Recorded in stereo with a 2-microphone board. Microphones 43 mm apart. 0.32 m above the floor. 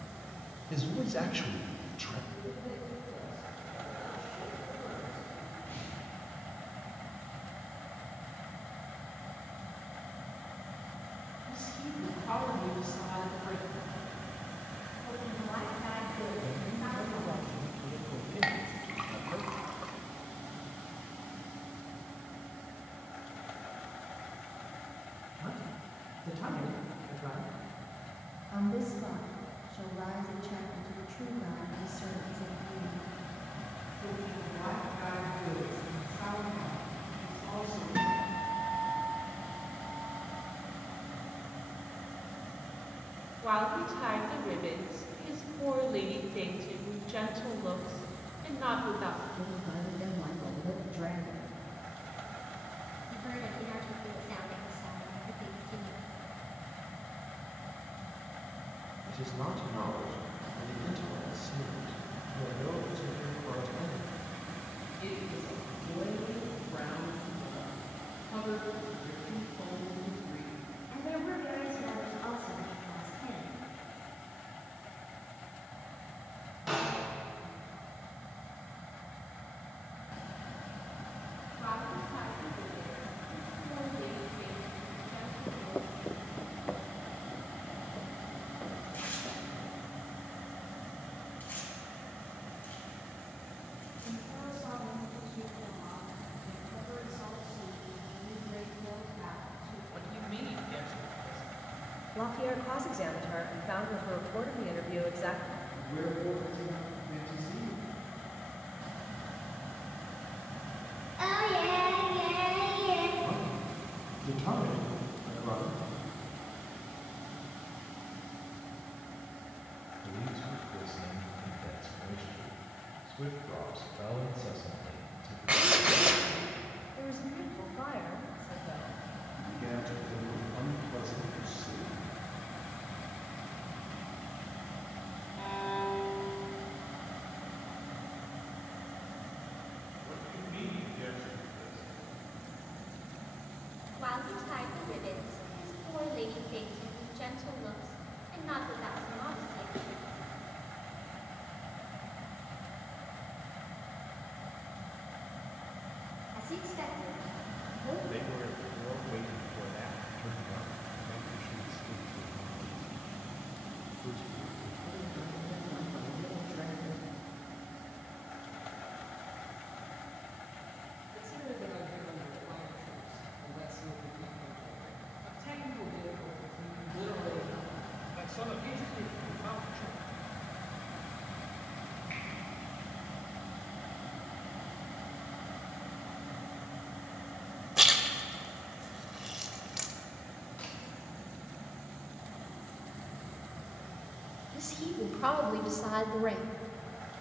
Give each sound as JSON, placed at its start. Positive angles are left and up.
{"t": 0.7, "sound": "a man speaking", "side_deg": 10, "distance_m": 1.3}
{"t": 2.3, "sound": "a man speaking", "side_deg": 25, "distance_m": 4.0}
{"t": 5.6, "sound": "a whoosh", "side_deg": 60, "distance_m": 5.0}
{"t": 11.5, "sound": "a woman speaking", "side_deg": 30, "distance_m": 3.0}
{"t": 15.0, "sound": "a woman speaking", "side_deg": 55, "distance_m": 2.5}
{"t": 16.4, "sound": "a man speaking", "side_deg": -40, "distance_m": 1.4}
{"t": 18.4, "sound": "a clink", "side_deg": -20, "distance_m": 0.7}
{"t": 25.4, "sound": "a man speaking", "side_deg": 5, "distance_m": 3.0}
{"t": 28.5, "sound": "a woman speaking", "side_deg": 5, "distance_m": 1.4}
{"t": 34.0, "sound": "a woman speaking", "side_deg": 50, "distance_m": 4.5}
{"t": 38.0, "sound": "a guitar", "side_deg": -40, "distance_m": 2.5}
{"t": 43.4, "sound": "a woman speaking", "side_deg": -20, "distance_m": 1.2}
{"t": 49.4, "sound": "a woman speaking", "side_deg": -35, "distance_m": 3.0}
{"t": 53.1, "sound": "a woman speaking", "side_deg": -30, "distance_m": 3.0}
{"t": 59.1, "sound": "a man speaking", "side_deg": -5, "distance_m": 2.5}
{"t": 65.0, "sound": "a woman speaking", "side_deg": 50, "distance_m": 2.0}
{"t": 70.9, "sound": "a woman speaking", "side_deg": 60, "distance_m": 3.0}
{"t": 76.7, "sound": "a snare drum", "side_deg": 0, "distance_m": 4.0}
{"t": 81.6, "sound": "a woman speaking", "side_deg": 70, "distance_m": 4.0}
{"t": 85.5, "sound": "footsteps", "side_deg": 55, "distance_m": 0.5}
{"t": 88.8, "sound": "tearing paper", "side_deg": 50, "distance_m": 2.0}
{"t": 94.0, "sound": "a woman speaking", "side_deg": -15, "distance_m": 3.0}
{"t": 99.9, "sound": "a man speaking", "side_deg": 5, "distance_m": 1.5}
{"t": 102.2, "sound": "a woman speaking", "side_deg": 20, "distance_m": 0.9}
{"t": 105.7, "sound": "a man speaking", "side_deg": 60, "distance_m": 3.0}
{"t": 111.2, "sound": "singing", "side_deg": -25, "distance_m": 2.5}
{"t": 113.2, "sound": "a man speaking", "side_deg": 10, "distance_m": 3.0}
{"t": 120.0, "sound": "a man speaking", "side_deg": 25, "distance_m": 1.3}
{"t": 125.5, "sound": "a drill", "side_deg": -30, "distance_m": 1.3}
{"t": 127.0, "sound": "a woman speaking", "side_deg": 40, "distance_m": 1.2}
{"t": 129.4, "sound": "a man speaking", "side_deg": -45, "distance_m": 2.5}
{"t": 135.4, "sound": "a violin", "side_deg": 30, "distance_m": 0.8}
{"t": 140.0, "sound": "a man speaking", "side_deg": -60, "distance_m": 4.0}
{"t": 144.0, "sound": "a woman speaking", "side_deg": 0, "distance_m": 1.5}
{"t": 149.8, "sound": "a thud", "side_deg": -40, "distance_m": 2.0}
{"t": 156.3, "sound": "a woman speaking", "side_deg": -60, "distance_m": 3.0}
{"t": 158.1, "sound": "a man speaking", "side_deg": -15, "distance_m": 0.9}
{"t": 160.1, "sound": "a man speaking", "side_deg": -10, "distance_m": 1.0}
{"t": 164.8, "sound": "a woman speaking", "side_deg": -35, "distance_m": 3.5}
{"t": 171.1, "sound": "a man speaking", "side_deg": -65, "distance_m": 2.5}
{"t": 175.2, "sound": "a woman speaking", "side_deg": -75, "distance_m": 4.0}
{"t": 178.1, "sound": "a man speaking", "side_deg": 25, "distance_m": 1.1}
{"t": 182.1, "sound": "a finger snap", "side_deg": 55, "distance_m": 4.5}
{"t": 187.8, "sound": "a splash", "side_deg": -10, "distance_m": 0.7}
{"t": 190.6, "sound": "a camera shutter", "side_deg": 40, "distance_m": 2.5}
{"t": 194.5, "sound": "a woman speaking", "side_deg": 10, "distance_m": 1.0}